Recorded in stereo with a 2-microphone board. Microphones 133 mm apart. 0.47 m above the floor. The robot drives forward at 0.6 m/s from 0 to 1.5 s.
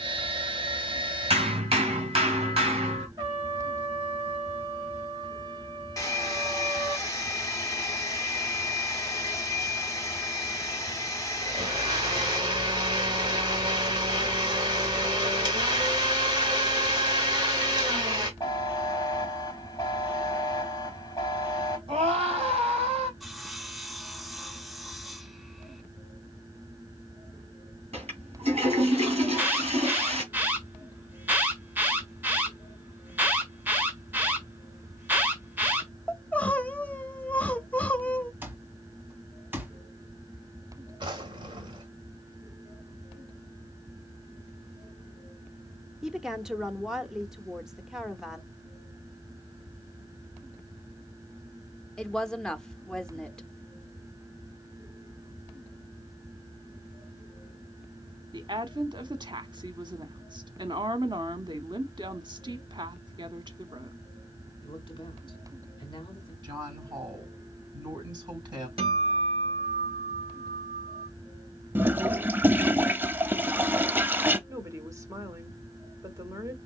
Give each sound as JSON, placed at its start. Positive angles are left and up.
{"t": 1.3, "sound": "hammering", "side_deg": -50, "distance_m": 2.0}
{"t": 3.2, "sound": "a trumpet", "side_deg": -30, "distance_m": 3.0}
{"t": 6.0, "sound": "a hair dryer", "side_deg": 25, "distance_m": 1.5}
{"t": 11.4, "sound": "a blender", "side_deg": -35, "distance_m": 1.9}
{"t": 18.4, "sound": "a buzzer", "side_deg": 30, "distance_m": 2.0}
{"t": 21.9, "sound": "a scream", "side_deg": -50, "distance_m": 3.5}
{"t": 23.2, "sound": "sawing", "side_deg": 0, "distance_m": 0.9}
{"t": 27.9, "sound": "a toilet flushing", "side_deg": -50, "distance_m": 3.0}
{"t": 29.2, "sound": "an alarm", "side_deg": -15, "distance_m": 1.3}
{"t": 36.1, "sound": "crying", "side_deg": 10, "distance_m": 0.6}
{"t": 38.4, "sound": "an alarm clock", "side_deg": -15, "distance_m": 1.4}
{"t": 41.0, "sound": "a drawer", "side_deg": -35, "distance_m": 1.4}
{"t": 46.0, "sound": "a woman speaking", "side_deg": -5, "distance_m": 0.8}
{"t": 52.0, "sound": "a woman speaking", "side_deg": 5, "distance_m": 0.9}
{"t": 58.3, "sound": "a woman speaking", "side_deg": -35, "distance_m": 1.0}
{"t": 64.6, "sound": "a man speaking", "side_deg": 35, "distance_m": 2.0}
{"t": 66.4, "sound": "a woman speaking", "side_deg": -35, "distance_m": 4.5}
{"t": 68.8, "sound": "a guitar", "side_deg": -45, "distance_m": 3.0}
{"t": 71.8, "sound": "a toilet flushing", "side_deg": -15, "distance_m": 0.6}
{"t": 74.5, "sound": "a woman speaking", "side_deg": -20, "distance_m": 1.2}